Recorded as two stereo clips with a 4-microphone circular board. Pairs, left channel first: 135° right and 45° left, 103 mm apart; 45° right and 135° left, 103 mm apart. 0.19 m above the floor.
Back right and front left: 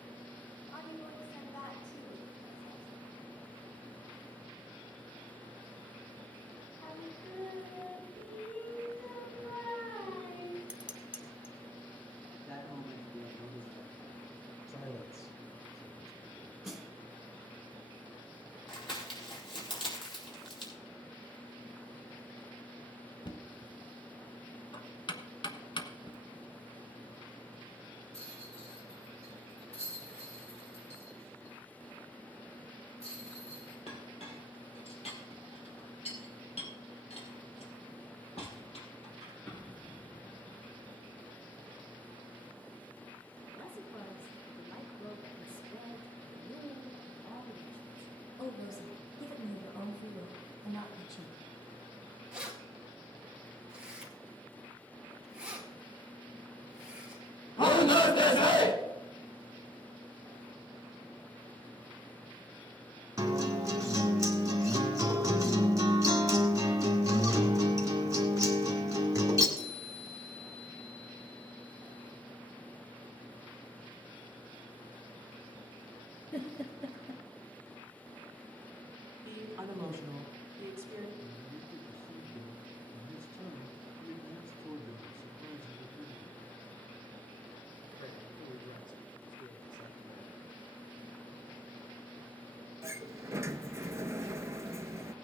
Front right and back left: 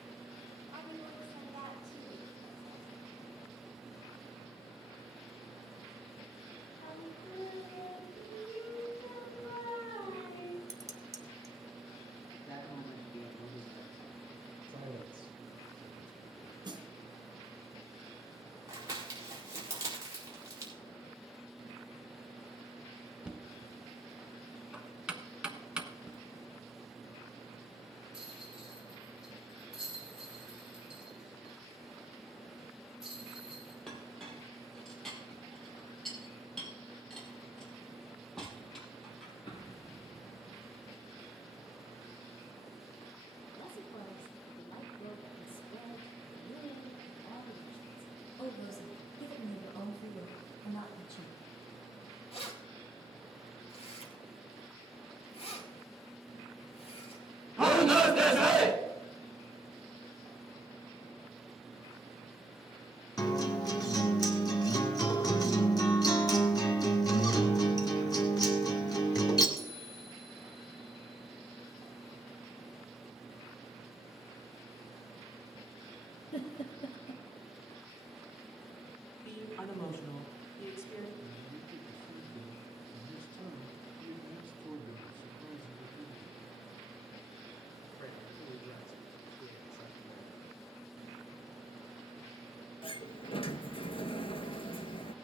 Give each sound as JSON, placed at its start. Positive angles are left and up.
{"t": 0.7, "sound": "a woman speaking", "azimuth_deg": 180, "distance_m": 6.0}
{"t": 6.8, "sound": "singing", "azimuth_deg": -60, "distance_m": 5.0}
{"t": 10.7, "sound": "dishes clattering", "azimuth_deg": 110, "distance_m": 1.1}
{"t": 12.3, "sound": "a man speaking", "azimuth_deg": -65, "distance_m": 3.0}
{"t": 14.7, "sound": "a man speaking", "azimuth_deg": 165, "distance_m": 2.0}
{"t": 16.6, "sound": "a snare drum", "azimuth_deg": 130, "distance_m": 1.2}
{"t": 18.7, "sound": "crumpling", "azimuth_deg": -170, "distance_m": 4.5}
{"t": 23.2, "sound": "knocking", "azimuth_deg": -145, "distance_m": 1.2}
{"t": 28.1, "sound": "a rattle", "azimuth_deg": -140, "distance_m": 4.0}
{"t": 33.9, "sound": "a clink", "azimuth_deg": -130, "distance_m": 3.5}
{"t": 39.5, "sound": "an explosion", "azimuth_deg": -70, "distance_m": 3.5}
{"t": 43.5, "sound": "a woman speaking", "azimuth_deg": -65, "distance_m": 2.5}
{"t": 48.4, "sound": "a woman speaking", "azimuth_deg": -85, "distance_m": 4.5}
{"t": 52.3, "sound": "keys jangling", "azimuth_deg": -35, "distance_m": 2.5}
{"t": 57.6, "sound": "a shout", "azimuth_deg": -145, "distance_m": 1.6}
{"t": 63.2, "sound": "a guitar", "azimuth_deg": -5, "distance_m": 1.8}
{"t": 69.6, "sound": "a chime", "azimuth_deg": -135, "distance_m": 4.0}
{"t": 76.3, "sound": "a giggle", "azimuth_deg": -65, "distance_m": 3.0}
{"t": 79.2, "sound": "a woman speaking", "azimuth_deg": 0, "distance_m": 1.9}
{"t": 81.2, "sound": "a man speaking", "azimuth_deg": 165, "distance_m": 1.2}
{"t": 88.0, "sound": "a man speaking", "azimuth_deg": -100, "distance_m": 2.5}
{"t": 92.8, "sound": "a sliding door", "azimuth_deg": -20, "distance_m": 0.6}